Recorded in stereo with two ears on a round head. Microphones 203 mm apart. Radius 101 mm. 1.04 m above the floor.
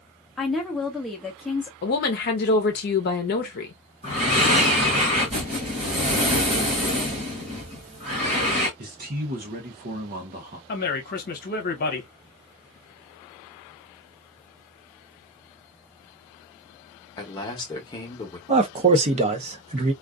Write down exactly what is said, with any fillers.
I never will believe that kings... A woman handed over to you by a notary. His tea was ready for him on the hop. A Merry Christmas to everybody. At last there came the... Well, of course he does. Agreed.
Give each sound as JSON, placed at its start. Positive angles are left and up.
{"t": 0.4, "sound": "a woman speaking", "side_deg": 0, "distance_m": 0.6}
{"t": 1.8, "sound": "a woman speaking", "side_deg": 45, "distance_m": 0.6}
{"t": 4.0, "sound": "breathing", "side_deg": -30, "distance_m": 1.3}
{"t": 8.8, "sound": "a man speaking", "side_deg": -45, "distance_m": 0.8}
{"t": 10.7, "sound": "a man speaking", "side_deg": 45, "distance_m": 0.9}
{"t": 17.2, "sound": "a man speaking", "side_deg": 20, "distance_m": 0.8}
{"t": 18.5, "sound": "a man speaking", "side_deg": -30, "distance_m": 0.6}